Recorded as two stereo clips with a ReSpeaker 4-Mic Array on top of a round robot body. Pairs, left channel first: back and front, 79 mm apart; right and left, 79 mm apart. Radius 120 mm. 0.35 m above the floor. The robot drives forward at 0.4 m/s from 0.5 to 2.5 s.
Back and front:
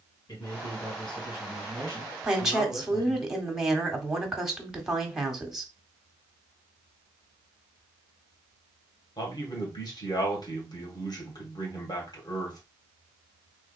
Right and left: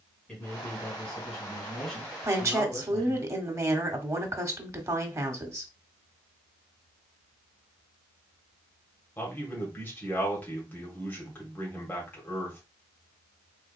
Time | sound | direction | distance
0.3 | a man speaking | 165° right | 2.5 m
2.2 | a woman speaking | 75° left | 1.3 m
9.2 | a man speaking | 155° right | 2 m